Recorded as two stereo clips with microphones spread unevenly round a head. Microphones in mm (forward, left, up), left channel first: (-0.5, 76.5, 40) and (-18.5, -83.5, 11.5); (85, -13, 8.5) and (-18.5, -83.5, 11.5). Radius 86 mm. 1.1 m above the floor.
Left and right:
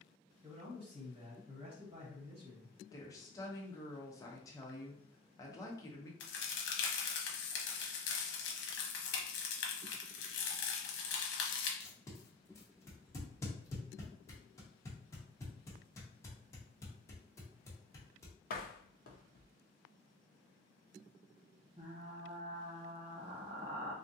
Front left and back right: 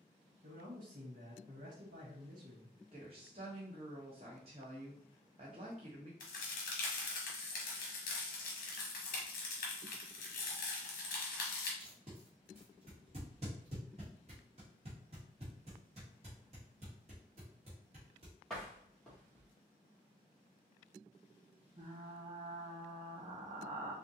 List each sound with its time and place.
0.4 s a man speaking: 155° right, 1.4 m
2.9 s a woman speaking: 155° left, 0.9 m
6.2 s a crack: 70° left, 0.8 m
11.8 s tape being pulled: 155° left, 1.0 m
18.5 s a door slam: 120° left, 0.7 m
21.8 s frying: 155° right, 0.6 m